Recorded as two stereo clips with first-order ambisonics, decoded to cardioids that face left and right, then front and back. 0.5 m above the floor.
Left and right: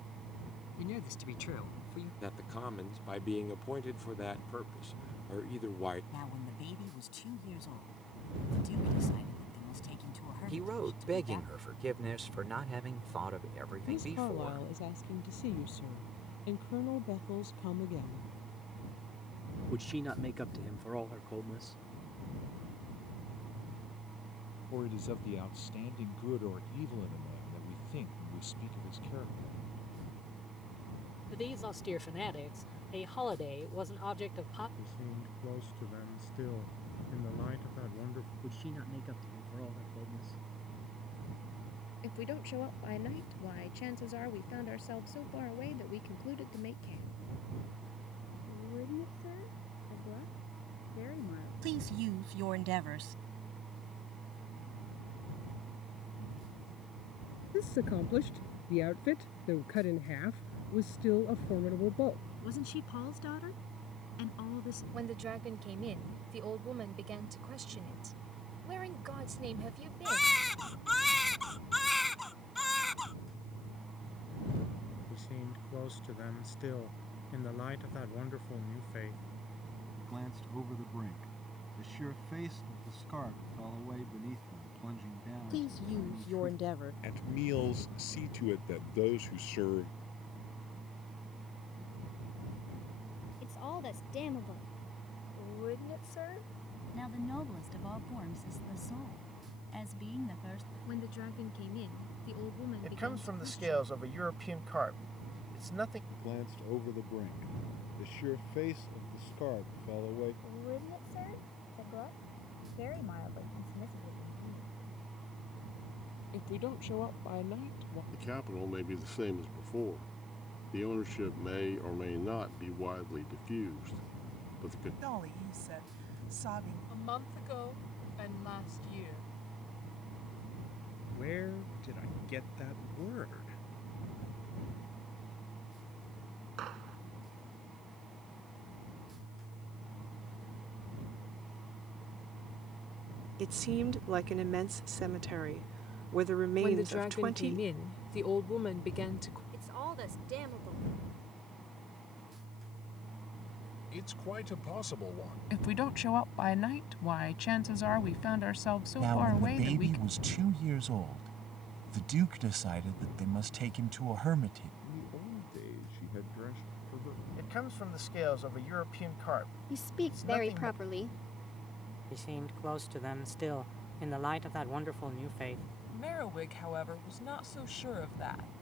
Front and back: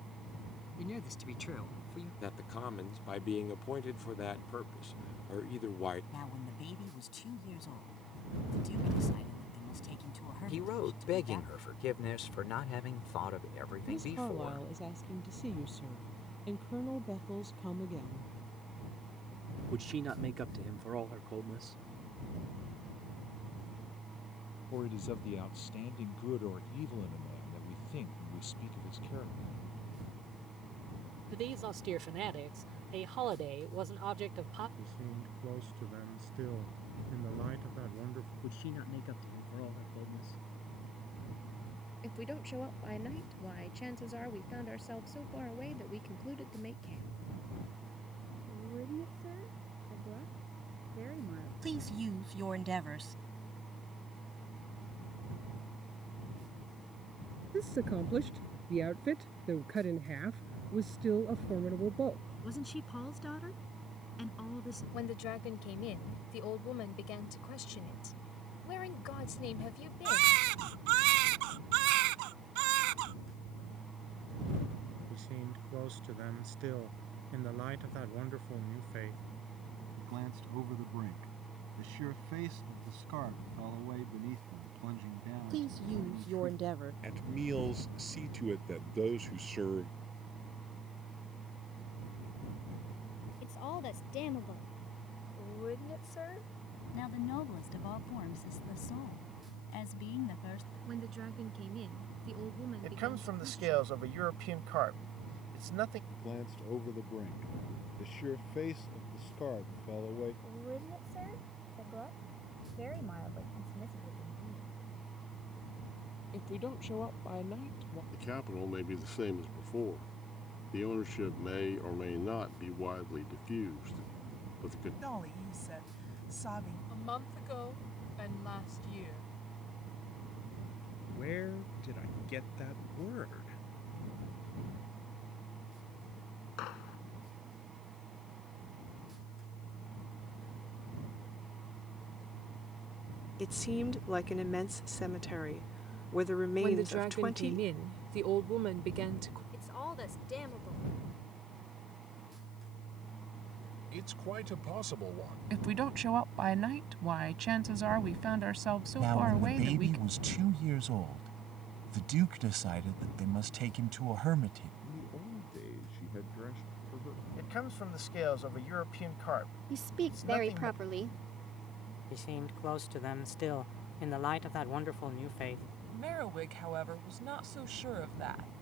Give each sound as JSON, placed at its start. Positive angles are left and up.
{"t": 0.8, "sound": "a man speaking", "azimuth_deg": 75}
{"t": 2.2, "sound": "a man speaking", "azimuth_deg": 25}
{"t": 6.1, "sound": "a man speaking", "azimuth_deg": 55}
{"t": 10.5, "sound": "a man speaking", "azimuth_deg": -20}
{"t": 13.9, "sound": "a woman speaking", "azimuth_deg": 90}
{"t": 19.7, "sound": "a man speaking", "azimuth_deg": -175}
{"t": 24.7, "sound": "a man speaking", "azimuth_deg": 50}
{"t": 31.3, "sound": "a man speaking", "azimuth_deg": 160}
{"t": 34.8, "sound": "a man speaking", "azimuth_deg": 135}
{"t": 38.4, "sound": "a man speaking", "azimuth_deg": 0}
{"t": 42.0, "sound": "a woman speaking", "azimuth_deg": 85}
{"t": 48.5, "sound": "a woman speaking", "azimuth_deg": 120}
{"t": 51.6, "sound": "a woman speaking", "azimuth_deg": -110}
{"t": 57.5, "sound": "a woman speaking", "azimuth_deg": 115}
{"t": 62.4, "sound": "a woman speaking", "azimuth_deg": 85}
{"t": 64.9, "sound": "a woman speaking", "azimuth_deg": -30}
{"t": 70.0, "sound": "a baby crying", "azimuth_deg": 170}
{"t": 75.1, "sound": "a man speaking", "azimuth_deg": 145}
{"t": 80.0, "sound": "a man speaking", "azimuth_deg": -175}
{"t": 85.5, "sound": "a woman speaking", "azimuth_deg": 135}
{"t": 87.0, "sound": "a man speaking", "azimuth_deg": 105}
{"t": 93.4, "sound": "a woman speaking", "azimuth_deg": 35}
{"t": 95.4, "sound": "a woman speaking", "azimuth_deg": 65}
{"t": 96.9, "sound": "a woman speaking", "azimuth_deg": 5}
{"t": 100.9, "sound": "a woman speaking", "azimuth_deg": 120}
{"t": 102.8, "sound": "a man speaking", "azimuth_deg": -170}
{"t": 106.1, "sound": "a man speaking", "azimuth_deg": 70}
{"t": 110.4, "sound": "a woman speaking", "azimuth_deg": 105}
{"t": 116.3, "sound": "a woman speaking", "azimuth_deg": 75}
{"t": 118.1, "sound": "a man speaking", "azimuth_deg": 30}
{"t": 125.0, "sound": "a woman speaking", "azimuth_deg": -95}
{"t": 126.9, "sound": "a woman speaking", "azimuth_deg": 65}
{"t": 131.2, "sound": "a man speaking", "azimuth_deg": 45}
{"t": 136.6, "sound": "a gunshot", "azimuth_deg": -40}
{"t": 143.4, "sound": "a woman speaking", "azimuth_deg": -85}
{"t": 146.6, "sound": "a woman speaking", "azimuth_deg": 155}
{"t": 149.5, "sound": "a woman speaking", "azimuth_deg": -75}
{"t": 153.9, "sound": "a man speaking", "azimuth_deg": 150}
{"t": 155.5, "sound": "a woman speaking", "azimuth_deg": 130}
{"t": 159.0, "sound": "a man speaking", "azimuth_deg": -140}
{"t": 164.8, "sound": "a man speaking", "azimuth_deg": 70}
{"t": 167.4, "sound": "a man speaking", "azimuth_deg": 50}
{"t": 169.7, "sound": "a woman speaking", "azimuth_deg": 155}
{"t": 172.1, "sound": "a man speaking", "azimuth_deg": 0}
{"t": 175.9, "sound": "a woman speaking", "azimuth_deg": 145}